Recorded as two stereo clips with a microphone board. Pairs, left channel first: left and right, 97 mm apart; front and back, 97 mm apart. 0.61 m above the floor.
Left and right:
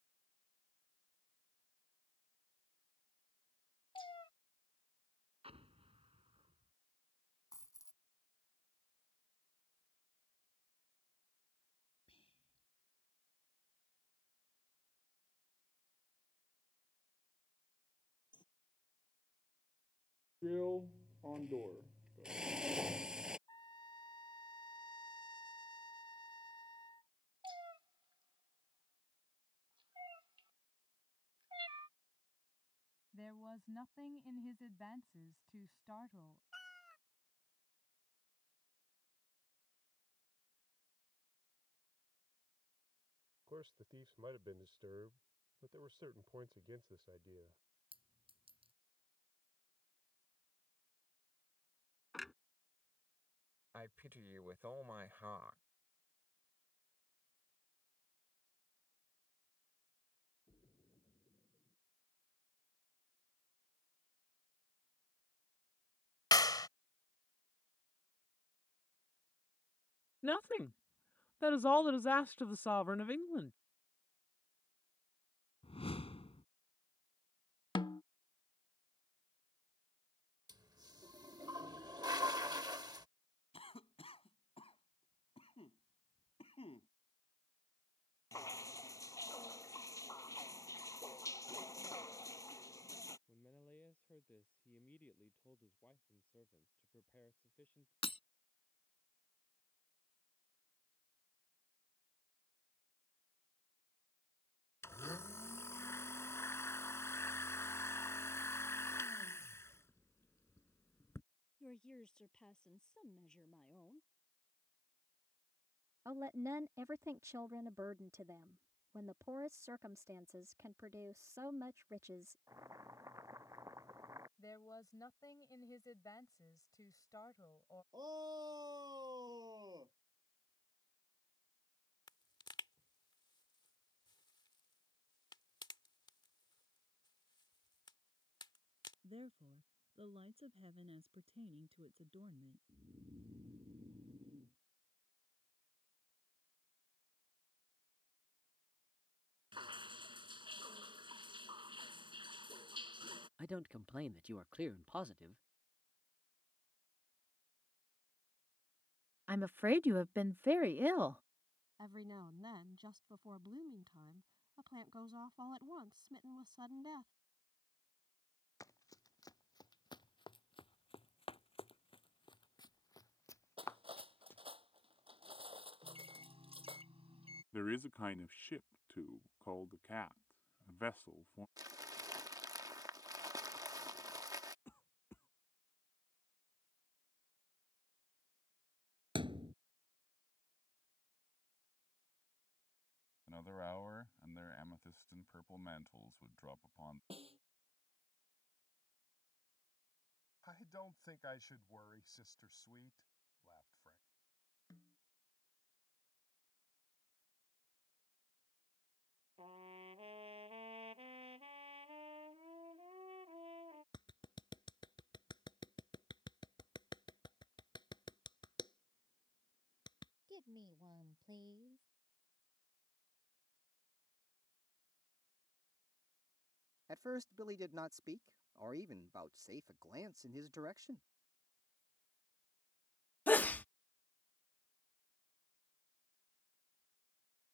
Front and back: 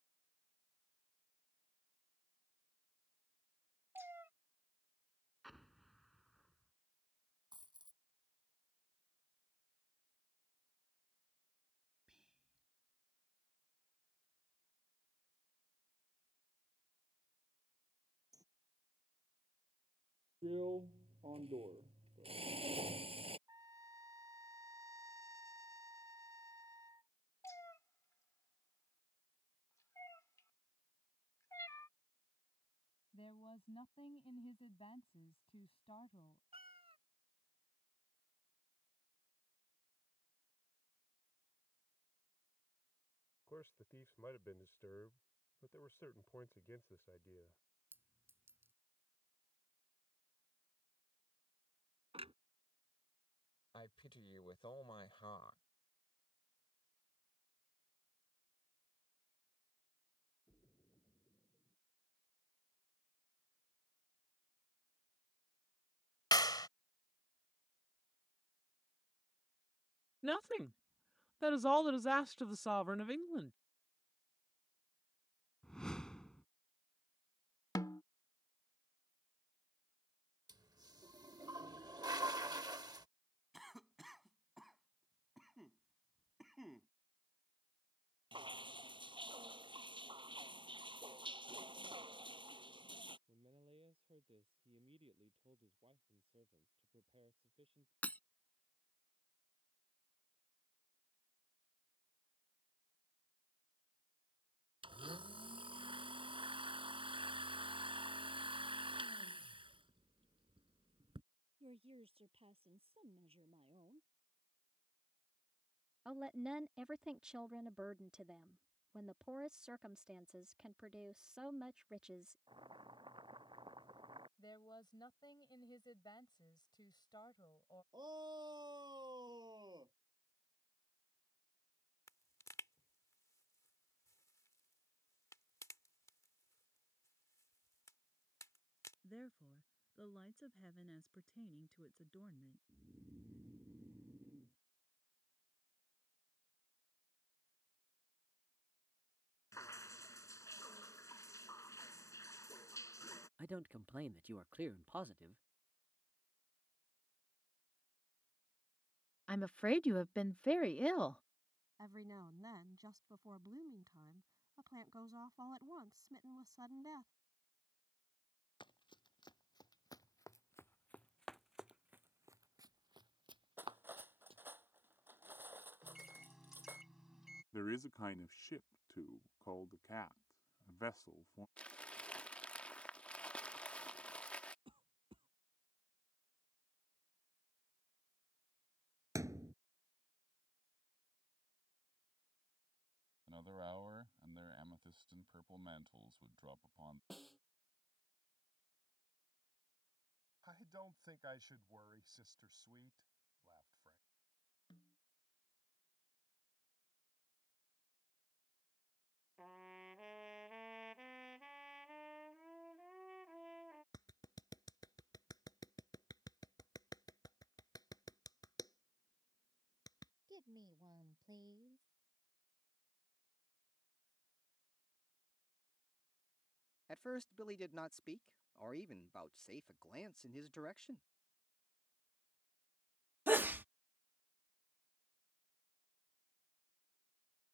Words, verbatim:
Drill on door. There was nothing in his advances to startle. Of course, the thieves might have been disturbed, but there were certain points against this idea. I pity you with all my heart. Nothing. That is all that is asked of the Sovereign of England. When Menelaus heard this, he immediately told his wife and servants to prepare sufficient... Your years surpass in some measure my own. Oh, let none ever think children a burden to them, when the poorest circumstances can produce so much riches. There was nothing in his advances to startle or... Oh! Therefore, the lights of heaven as pertaining to its adornment I don't complain that you are clear and positive. I'm afraid you have been very ill. Every now and then, just before blooming time, a plant goes off all at once, smitten with sudden death. There is a kind of ship, too, called the Cat, a vessel for... Another hour, and their amethyst and purple mantles would drop upon... I don't think I should worry, Sister Sweet, laughed Frank. Give me one, please. At first, Billy did not speak, or even vouchsafe a glance in his direction.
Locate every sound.
4.0 s a cat meowing: 115° left
5.4 s an explosion: 90° right
7.5 s a dropped coin: 145° left
12.1 s whispering: 95° left
18.3 s a bird: 130° left
20.4 s a drill: 170° right
23.5 s a trumpet: 130° left
27.4 s a cat meowing: 55° right
33.1 s a woman speaking: straight ahead
36.5 s a cat meowing: straight behind
43.5 s a man speaking: 60° right
47.9 s a clink: 110° right
52.1 s a clunk: straight behind
53.7 s a man speaking: 20° right
60.5 s a splash: 55° left
66.3 s a clap: 45° left
70.2 s a woman speaking: 90° left
75.6 s a whoosh: 85° left
77.8 s a snare drum: 50° left
80.5 s a toilet flushing: 135° right
83.5 s a cough: 90° left
88.3 s dripping: 145° left
93.3 s a man speaking: 165° left
98.0 s breaking glass: 75° left
104.8 s a blender: 155° left
111.6 s a woman speaking: 170° left
116.0 s a woman speaking: 105° right
122.5 s boiling: 145° right
124.4 s a woman speaking: 40° left
127.9 s a shout: 135° right
132.1 s a pop: 55° left
139.0 s a woman speaking: 85° right
142.7 s snoring: 110° right
149.5 s dripping: 55° right
153.4 s a man speaking: 140° right
159.3 s a woman speaking: 60° right
161.8 s a woman speaking: 130° right
168.6 s running footsteps: 35° left; by 174.4 s 160° left
173.6 s cutlery clinking: 110° right
175.8 s a microwave: 95° right
177.5 s a man speaking: 30° left
181.6 s crumpling: 70° right
184.7 s a cough: 155° left
189.2 s a thud: 120° right
193.3 s a man speaking: 150° left
197.1 s a snare drum: 90° right
200.4 s a man speaking: 140° left
204.7 s a snare drum: 40° left
209.4 s a trumpet: 95° right
213.9 s a clap: 50° left
220.3 s a woman speaking: 135° right
226.9 s a man speaking: 80° right
233.3 s a sneeze: 140° left